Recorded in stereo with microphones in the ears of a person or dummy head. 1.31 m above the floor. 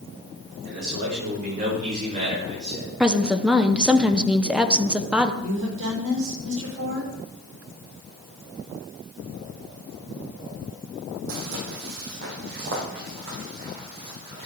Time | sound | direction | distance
0.7 | a man speaking | 45° right (ahead or behind) | 4.5 m
3.0 | a woman speaking | 5° right (ahead or behind) | 0.7 m
5.4 | a woman speaking | 70° right (ahead or behind) | 4 m
11.3 | footsteps | 65° right (ahead or behind) | 3 m